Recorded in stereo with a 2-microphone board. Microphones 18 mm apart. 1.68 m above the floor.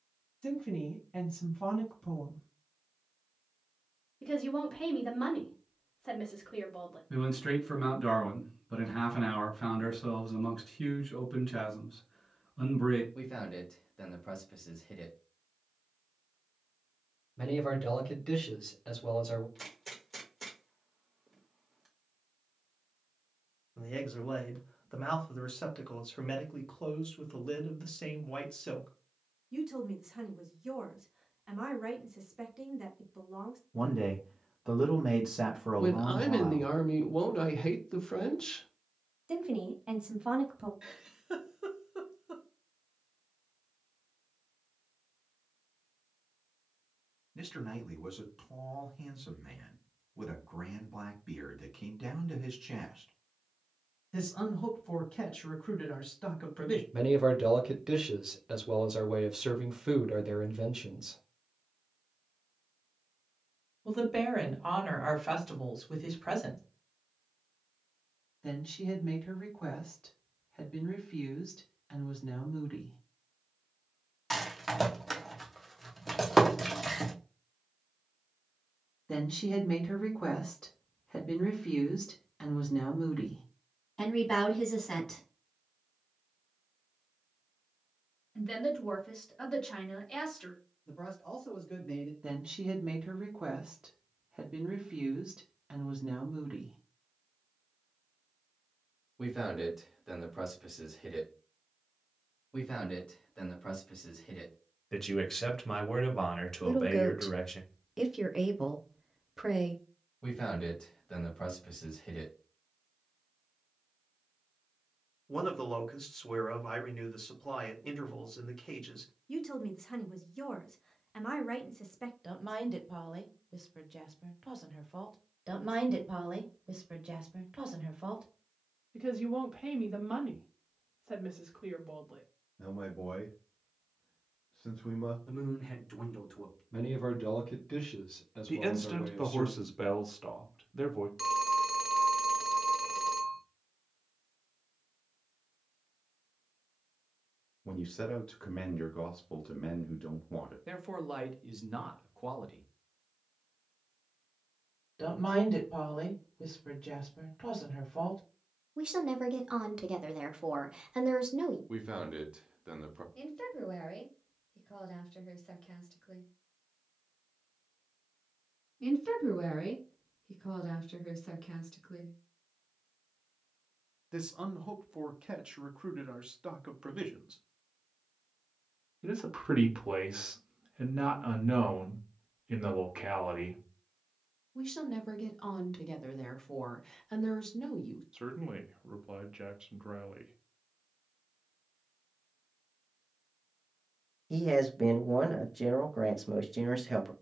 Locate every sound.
0.4 s a woman speaking: 75° left (ahead or behind), 1.6 m
4.2 s a woman speaking: 40° left (ahead or behind), 1.0 m
7.1 s a man speaking: 30° left (ahead or behind), 1.5 m
13.2 s a man speaking: 50° left (ahead or behind), 0.7 m
17.4 s a man speaking: 55° left (ahead or behind), 1.3 m
19.6 s a gunshot: 15° left (ahead or behind), 1.2 m
23.8 s a man speaking: 65° left (ahead or behind), 0.8 m
29.5 s a woman speaking: 25° right (ahead or behind), 0.9 m
33.7 s a man speaking: 5° right (ahead or behind), 0.6 m
35.8 s a woman speaking: 45° left (ahead or behind), 0.7 m
39.3 s a woman speaking: 65° right (ahead or behind), 0.8 m
40.8 s a giggle: 35° right (ahead or behind), 0.6 m
47.4 s a man speaking: 5° right (ahead or behind), 1.4 m
54.1 s a man speaking: 80° left, 1.6 m
56.9 s a man speaking: 30° right (ahead or behind), 0.6 m
63.9 s a woman speaking: centre (ahead or behind), 1.1 m
68.4 s a woman speaking: 70° left (ahead or behind), 1.5 m
74.3 s a rattle: 10° left (ahead or behind), 0.6 m
79.1 s a woman speaking: 55° left (ahead or behind), 1.0 m
84.0 s a woman speaking: 30° left (ahead or behind), 1.2 m
88.3 s a woman speaking: 45° left (ahead or behind), 1.4 m
90.9 s a man speaking: 75° left (ahead or behind), 1.4 m
92.2 s a woman speaking: 60° right (ahead or behind), 0.5 m
99.2 s a man speaking: centre (ahead or behind), 1.0 m
102.5 s a man speaking: 85° left, 1.4 m
104.9 s a man speaking: 20° left (ahead or behind), 0.8 m
106.6 s a woman speaking: 15° right (ahead or behind), 0.6 m
110.2 s a man speaking: 80° left, 1.5 m
115.3 s a man speaking: 35° left (ahead or behind), 1.0 m
119.3 s a woman speaking: 30° left (ahead or behind), 0.5 m
122.2 s a woman speaking: centre (ahead or behind), 0.6 m
125.5 s a woman speaking: 65° right (ahead or behind), 1.1 m
128.9 s a woman speaking: 30° right (ahead or behind), 1.1 m
132.6 s a man speaking: 65° left (ahead or behind), 0.6 m
135.3 s a man speaking: 50° left (ahead or behind), 1.4 m
136.7 s a man speaking: 70° left (ahead or behind), 1.5 m
138.5 s a man speaking: 10° left (ahead or behind), 0.6 m
141.2 s a phone ringing: 10° right (ahead or behind), 0.7 m
147.7 s a man speaking: 55° left (ahead or behind), 0.5 m
150.7 s a man speaking: 15° right (ahead or behind), 0.7 m
155.0 s a woman speaking: 65° left (ahead or behind), 1.0 m
158.8 s a woman speaking: 55° right (ahead or behind), 0.6 m
161.7 s a man speaking: 80° right, 0.6 m
163.1 s a woman speaking: 50° left (ahead or behind), 1.2 m
168.8 s a woman speaking: 30° left (ahead or behind), 1.3 m
174.1 s a man speaking: 55° right (ahead or behind), 0.6 m
179.0 s a man speaking: 60° right (ahead or behind), 0.7 m
184.6 s a woman speaking: 35° left (ahead or behind), 0.6 m
188.1 s a man speaking: 40° right (ahead or behind), 0.6 m
194.3 s a man speaking: 5° left (ahead or behind), 0.6 m